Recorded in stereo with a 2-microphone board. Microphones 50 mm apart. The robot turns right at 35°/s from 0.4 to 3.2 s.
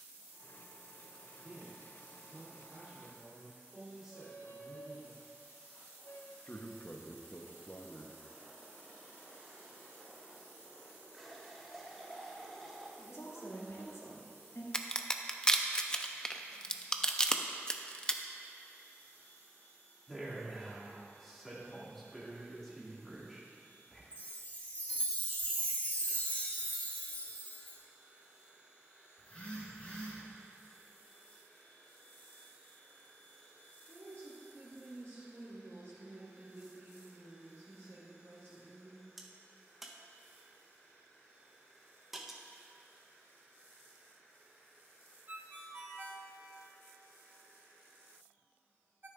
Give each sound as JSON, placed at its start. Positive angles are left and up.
{"t": 1.4, "sound": "a man speaking", "azimuth_deg": -75, "distance_m": 3.0}
{"t": 4.1, "sound": "a squeak", "side_deg": 70, "distance_m": 0.8}
{"t": 6.5, "sound": "a man speaking", "side_deg": 35, "distance_m": 0.8}
{"t": 11.1, "sound": "a running tap", "side_deg": 0, "distance_m": 1.5}
{"t": 13.0, "sound": "a woman speaking", "side_deg": 70, "distance_m": 1.8}
{"t": 14.7, "sound": "a crack", "side_deg": 20, "distance_m": 0.5}
{"t": 20.1, "sound": "a man speaking", "side_deg": 5, "distance_m": 2.0}
{"t": 24.1, "sound": "a chime", "side_deg": 35, "distance_m": 1.1}
{"t": 29.2, "sound": "a phone buzzing", "side_deg": 35, "distance_m": 3.0}
{"t": 33.9, "sound": "a woman speaking", "side_deg": -70, "distance_m": 2.0}
{"t": 39.2, "sound": "a crack", "side_deg": -5, "distance_m": 0.8}
{"t": 45.3, "sound": "a ringtone", "side_deg": -50, "distance_m": 1.1}